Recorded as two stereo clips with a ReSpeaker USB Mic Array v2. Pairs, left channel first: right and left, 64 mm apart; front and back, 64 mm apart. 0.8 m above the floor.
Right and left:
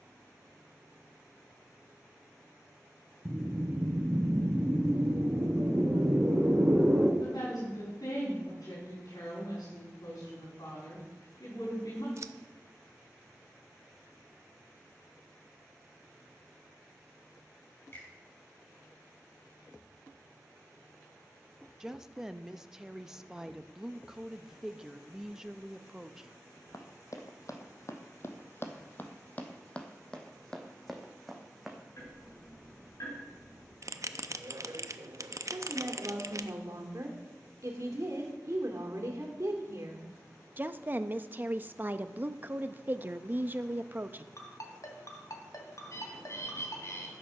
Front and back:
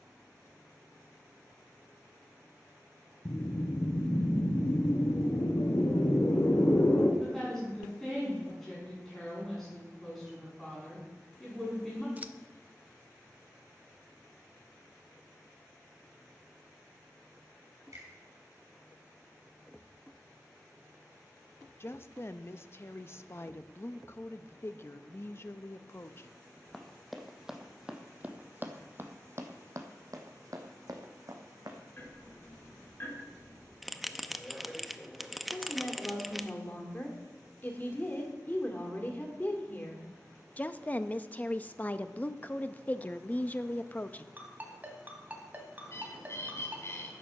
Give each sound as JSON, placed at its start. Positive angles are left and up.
{"t": 3.2, "sound": "a whoosh", "azimuth_deg": 20, "distance_m": 1.8}
{"t": 7.2, "sound": "a woman speaking", "azimuth_deg": -85, "distance_m": 6.0}
{"t": 12.2, "sound": "scissors", "azimuth_deg": 120, "distance_m": 0.5}
{"t": 17.9, "sound": "a finger snap", "azimuth_deg": -145, "distance_m": 6.5}
{"t": 21.8, "sound": "a woman speaking", "azimuth_deg": 10, "distance_m": 0.6}
{"t": 26.7, "sound": "running footsteps", "azimuth_deg": -85, "distance_m": 1.6}
{"t": 32.0, "sound": "ticking", "azimuth_deg": -60, "distance_m": 6.0}
{"t": 33.8, "sound": "a bell", "azimuth_deg": 90, "distance_m": 0.6}
{"t": 35.5, "sound": "a woman speaking", "azimuth_deg": 60, "distance_m": 2.0}
{"t": 40.6, "sound": "a woman speaking", "azimuth_deg": 50, "distance_m": 0.6}
{"t": 44.4, "sound": "a ringtone", "azimuth_deg": -120, "distance_m": 2.5}
{"t": 45.8, "sound": "a bird", "azimuth_deg": -50, "distance_m": 3.5}